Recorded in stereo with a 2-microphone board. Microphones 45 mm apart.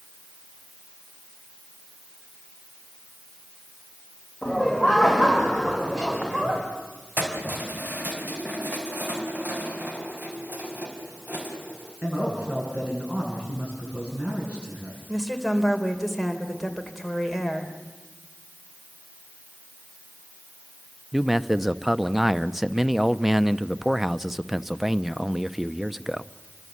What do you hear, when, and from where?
4.4 s laughter: 5° left (ahead or behind), 4 m; by 6.6 s 25° right (ahead or behind), 3.5 m
7.2 s keys jangling: 45° right (ahead or behind), 5 m
12.0 s a man speaking: 20° right (ahead or behind), 9.5 m
15.1 s a woman speaking: centre (ahead or behind), 3.5 m
21.1 s a man speaking: 5° right (ahead or behind), 0.7 m